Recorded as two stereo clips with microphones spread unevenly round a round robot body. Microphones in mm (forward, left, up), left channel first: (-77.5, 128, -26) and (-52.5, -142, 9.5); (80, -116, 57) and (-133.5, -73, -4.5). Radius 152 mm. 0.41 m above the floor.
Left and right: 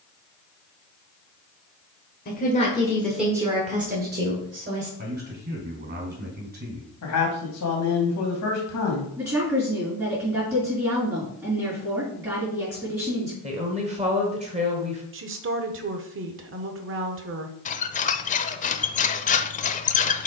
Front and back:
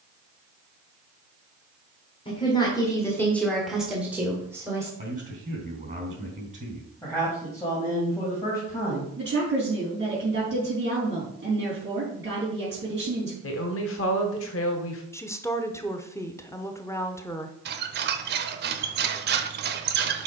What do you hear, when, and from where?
2.2 s a woman speaking: 65° left, 1.8 m; by 4.9 s 125° right, 2.5 m
5.0 s a man speaking: 140° right, 3.5 m
7.0 s a man speaking: 75° left, 2.5 m
9.2 s a woman speaking: 165° right, 4 m
13.4 s a woman speaking: 15° right, 1.2 m
15.1 s a woman speaking: 105° right, 0.9 m
17.6 s a squeak: 150° left, 0.5 m